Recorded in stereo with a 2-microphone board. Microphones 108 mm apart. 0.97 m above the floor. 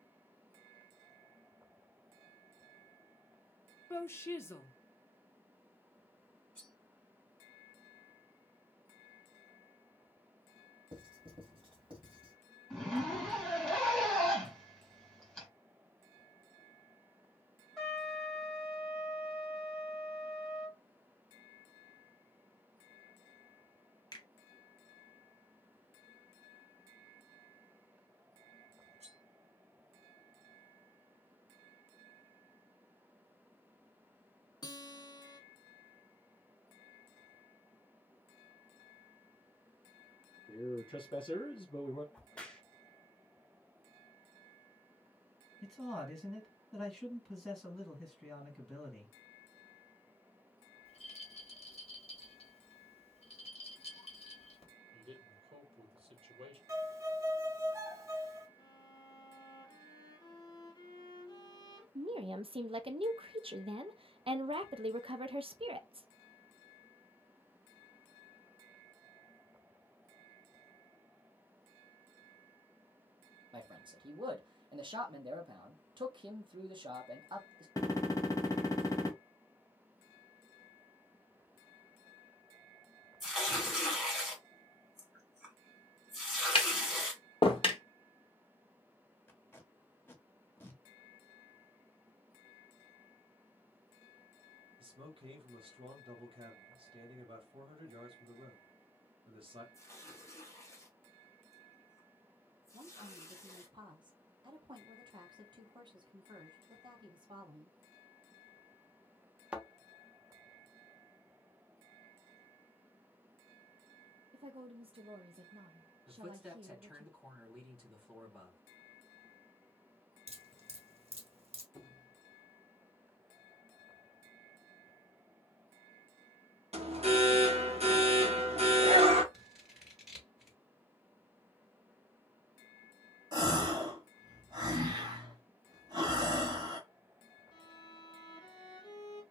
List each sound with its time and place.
3.9 s a woman speaking: 25° left (ahead or behind), 0.6 m
6.5 s cutlery clinking: 5° left (ahead or behind), 1.4 m
10.9 s writing: 50° right (ahead or behind), 1.2 m
12.7 s a zipper: 5° left (ahead or behind), 1.8 m
17.8 s a trumpet: centre (ahead or behind), 1.4 m
24.1 s a finger snap: 35° left (ahead or behind), 0.9 m
29.0 s cutlery clinking: 85° right, 1.1 m
34.6 s a guitar: 40° left (ahead or behind), 0.5 m
40.5 s a man speaking: 50° left (ahead or behind), 1.1 m
42.1 s a crack: 10° left (ahead or behind), 0.7 m
45.6 s a man speaking: 5° left (ahead or behind), 1.7 m
50.9 s a rattle: 75° left (ahead or behind), 1.1 m
54.9 s a man speaking: 65° right (ahead or behind), 1.1 m
56.7 s a violin: 25° right (ahead or behind), 0.7 m
58.6 s a violin: 40° left (ahead or behind), 0.6 m
62.0 s a woman speaking: 60° right (ahead or behind), 0.5 m
73.5 s a man speaking: 50° right (ahead or behind), 0.7 m
77.8 s a gunshot: 30° left (ahead or behind), 0.9 m
83.2 s tearing paper: 5° right (ahead or behind), 1.4 m
86.5 s tapping: 60° left (ahead or behind), 0.9 m
89.3 s tape being pulled: 20° left (ahead or behind), 0.8 m
94.8 s a man speaking: 55° right (ahead or behind), 1.1 m
99.7 s tearing paper: 30° left (ahead or behind), 1.0 m
102.7 s a woman speaking: 45° right (ahead or behind), 1.1 m
109.5 s a thud: 10° right (ahead or behind), 0.7 m
114.3 s a woman speaking: 65° right (ahead or behind), 0.5 m
116.1 s a man speaking: centre (ahead or behind), 1.5 m
120.3 s dripping: 70° right (ahead or behind), 1.2 m
121.7 s a squeak: 40° left (ahead or behind), 0.6 m
126.7 s an alarm: 80° right, 0.8 m
129.3 s scissors: centre (ahead or behind), 1.1 m
133.3 s a gasp: 40° right (ahead or behind), 1.2 m
137.5 s a violin: 45° left (ahead or behind), 0.7 m